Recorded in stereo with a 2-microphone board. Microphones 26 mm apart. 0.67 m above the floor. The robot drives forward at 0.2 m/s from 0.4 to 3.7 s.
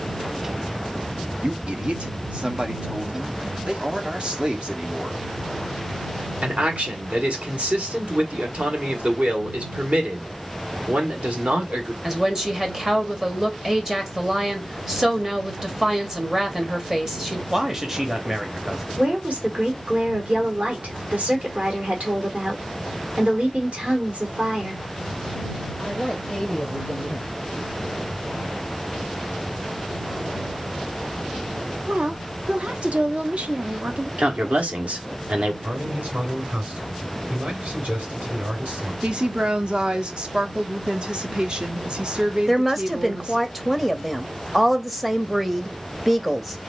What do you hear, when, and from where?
1.4 s a man speaking: 50° right (ahead or behind), 1.0 m; by 5.2 s 40° right (ahead or behind), 1.2 m
6.4 s a man speaking: 60° right (ahead or behind), 1.6 m
12.0 s a woman speaking: 20° right (ahead or behind), 1.2 m
17.5 s a man speaking: 15° right (ahead or behind), 1.0 m
19.0 s a woman speaking: 55° right (ahead or behind), 2.5 m
25.8 s a man speaking: 10° left (ahead or behind), 1.1 m
31.9 s a woman speaking: 50° right (ahead or behind), 0.9 m
34.2 s a man speaking: 60° right (ahead or behind), 1.3 m
35.6 s a man speaking: 60° right (ahead or behind), 2.5 m
39.0 s a woman speaking: 35° right (ahead or behind), 1.0 m
42.5 s a woman speaking: 5° right (ahead or behind), 0.7 m